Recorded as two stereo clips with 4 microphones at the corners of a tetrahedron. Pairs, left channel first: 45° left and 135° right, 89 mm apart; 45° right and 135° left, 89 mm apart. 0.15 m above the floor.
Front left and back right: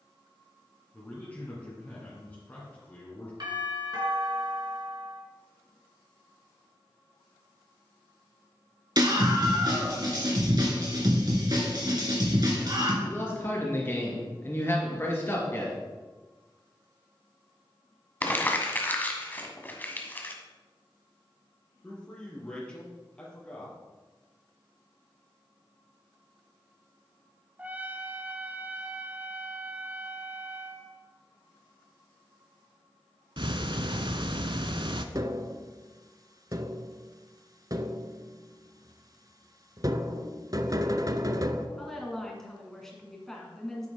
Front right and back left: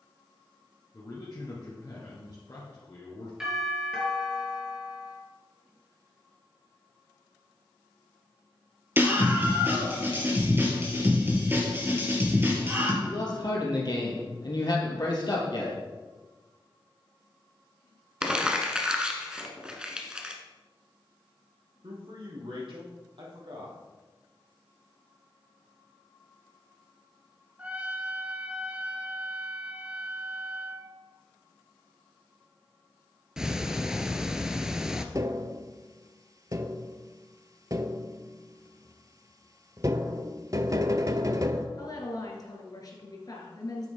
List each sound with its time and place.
0.9 s a man speaking: 15° right, 2.5 m
3.4 s a doorbell: 145° right, 3.5 m
9.0 s a scream: 165° right, 3 m
13.0 s a man speaking: 15° right, 3 m
18.2 s crumpling: 70° left, 1.2 m
21.8 s a man speaking: 125° left, 3.5 m
27.6 s a trumpet: straight behind, 0.9 m
33.4 s ticking: 145° right, 0.6 m
35.1 s tapping: straight behind, 0.5 m
41.8 s a woman speaking: 40° right, 2 m